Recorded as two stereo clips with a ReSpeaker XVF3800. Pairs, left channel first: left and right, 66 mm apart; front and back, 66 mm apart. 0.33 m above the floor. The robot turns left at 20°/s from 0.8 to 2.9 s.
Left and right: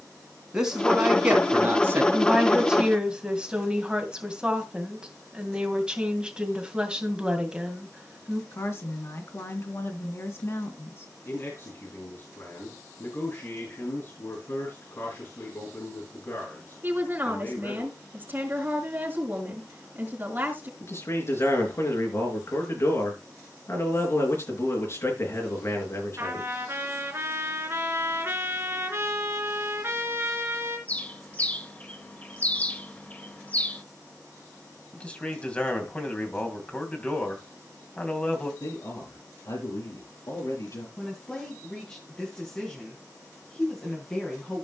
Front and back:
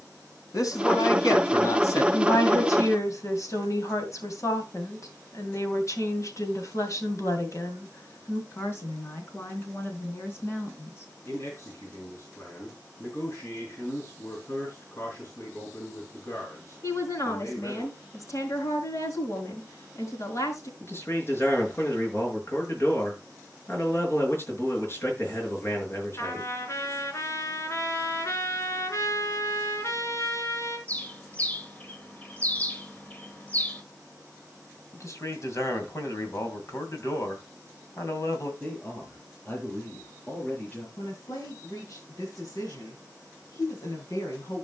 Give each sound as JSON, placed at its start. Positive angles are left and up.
{"t": 0.5, "sound": "a man speaking", "azimuth_deg": -10, "distance_m": 2.5}
{"t": 2.1, "sound": "a woman speaking", "azimuth_deg": 0, "distance_m": 2.5}
{"t": 8.5, "sound": "a woman speaking", "azimuth_deg": 45, "distance_m": 3.0}
{"t": 11.2, "sound": "a man speaking", "azimuth_deg": 50, "distance_m": 4.5}
{"t": 16.8, "sound": "a woman speaking", "azimuth_deg": -30, "distance_m": 4.5}
{"t": 20.8, "sound": "a man speaking", "azimuth_deg": 50, "distance_m": 5.0}
{"t": 26.2, "sound": "a trumpet", "azimuth_deg": -40, "distance_m": 2.0}
{"t": 30.9, "sound": "a bird", "azimuth_deg": 45, "distance_m": 1.6}
{"t": 34.9, "sound": "a man speaking", "azimuth_deg": 25, "distance_m": 2.5}
{"t": 38.6, "sound": "a man speaking", "azimuth_deg": 65, "distance_m": 5.0}
{"t": 41.0, "sound": "a woman speaking", "azimuth_deg": 15, "distance_m": 2.5}